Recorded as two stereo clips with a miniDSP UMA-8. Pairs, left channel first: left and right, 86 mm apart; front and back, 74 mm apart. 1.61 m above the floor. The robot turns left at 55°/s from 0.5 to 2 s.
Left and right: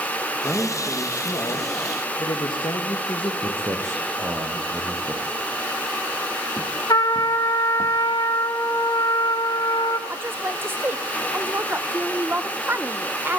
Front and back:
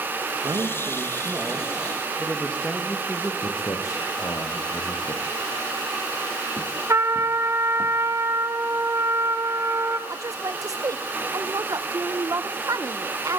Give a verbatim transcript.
Right? So we smell, but it establishes it. It checks on everything. I just went to sleep and woke up feeling rather funny.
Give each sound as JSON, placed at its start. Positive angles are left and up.
{"t": 0.4, "sound": "a man speaking", "azimuth_deg": 150, "distance_m": 2.5}
{"t": 3.4, "sound": "footsteps", "azimuth_deg": -40, "distance_m": 4.5}
{"t": 6.9, "sound": "a trumpet", "azimuth_deg": 130, "distance_m": 4.0}
{"t": 10.1, "sound": "a woman speaking", "azimuth_deg": -150, "distance_m": 0.9}